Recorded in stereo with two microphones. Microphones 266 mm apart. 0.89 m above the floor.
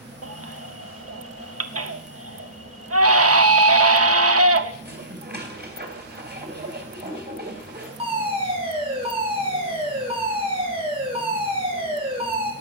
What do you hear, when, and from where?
0.2 s a baby crying: 60° right (ahead or behind), 0.9 m
4.8 s dishes clattering: 40° right (ahead or behind), 3 m
8.0 s a fire alarm: 20° right (ahead or behind), 4.5 m